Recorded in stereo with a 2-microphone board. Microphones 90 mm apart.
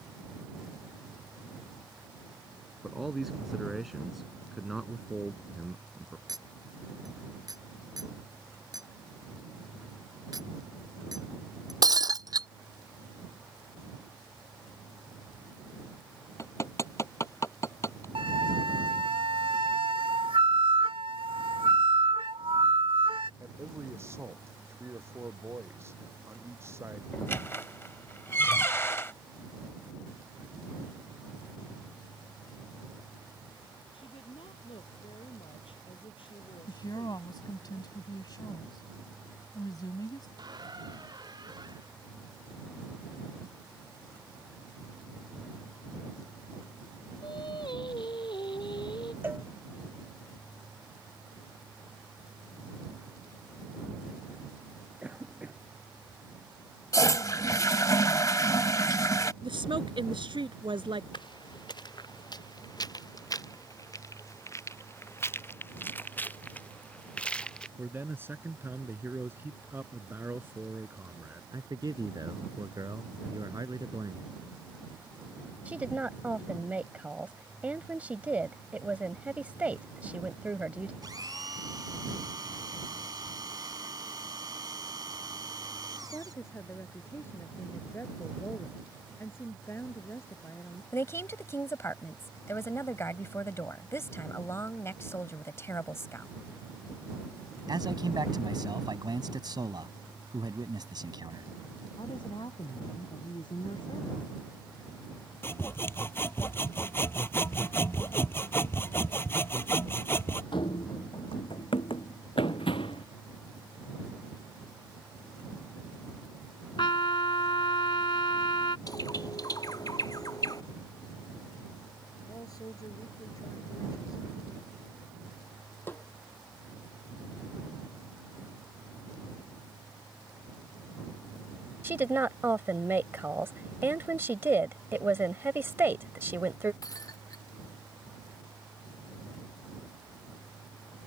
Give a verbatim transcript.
But all these considerations could not withhold him from every assault, three or four boys on each side. She did not look very much as if she were. The Huron was content with the assurance, and resuming his. Smoke in the street was like For then a second time the heroes heaped up a barrel for a comrade. I forgive you though, poor girl, you are hardly to blame. She did not often make calls, and when she did, it was in heavy state that she went through her duties. Spartacus had the reputation of being a dreadful roller, and seemed bound to justify it on... When they came to the king's apartments, there was another guard before the door, this time a long-necked soldier with a terrible scowl. As I came back to myself, I glanced at Sulla, who had witnessed this encounter. How does it happen, then, that he is in your She did not often make calls, and when she did, it was in heavy state that she went through.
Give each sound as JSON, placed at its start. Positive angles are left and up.
{"t": 2.8, "sound": "a man speaking", "side_deg": -5}
{"t": 6.3, "sound": "a clink", "side_deg": -50}
{"t": 11.8, "sound": "breaking glass", "side_deg": -50}
{"t": 16.4, "sound": "hammering", "side_deg": 35}
{"t": 18.1, "sound": "a flute", "side_deg": -85}
{"t": 23.4, "sound": "a man speaking", "side_deg": -30}
{"t": 27.1, "sound": "a squeak", "side_deg": 30}
{"t": 33.9, "sound": "a woman speaking", "side_deg": 80}
{"t": 36.7, "sound": "a woman speaking", "side_deg": 50}
{"t": 40.4, "sound": "a squeak", "side_deg": -55}
{"t": 47.2, "sound": "singing", "side_deg": 60}
{"t": 49.2, "sound": "a cowbell", "side_deg": -25}
{"t": 55.0, "sound": "a cough", "side_deg": -15}
{"t": 56.9, "sound": "a toilet flushing", "side_deg": 40}
{"t": 59.4, "sound": "a woman speaking", "side_deg": -70}
{"t": 61.1, "sound": "footsteps", "side_deg": 60}
{"t": 67.8, "sound": "a man speaking", "side_deg": -25}
{"t": 71.5, "sound": "a man speaking", "side_deg": -45}
{"t": 75.7, "sound": "a woman speaking", "side_deg": -20}
{"t": 81.0, "sound": "a blender", "side_deg": -50}
{"t": 85.9, "sound": "a woman speaking", "side_deg": 30}
{"t": 90.9, "sound": "a woman speaking", "side_deg": 30}
{"t": 97.7, "sound": "a man speaking", "side_deg": -55}
{"t": 102.0, "sound": "a woman speaking", "side_deg": 60}
{"t": 105.4, "sound": "sawing", "side_deg": 25}
{"t": 110.5, "sound": "running footsteps", "side_deg": 75}
{"t": 116.8, "sound": "a trumpet", "side_deg": 70}
{"t": 118.9, "sound": "a bird", "side_deg": 45}
{"t": 122.3, "sound": "a man speaking", "side_deg": 45}
{"t": 125.9, "sound": "a snare drum", "side_deg": 25}
{"t": 131.8, "sound": "a woman speaking", "side_deg": -25}
{"t": 136.8, "sound": "breaking glass", "side_deg": 45}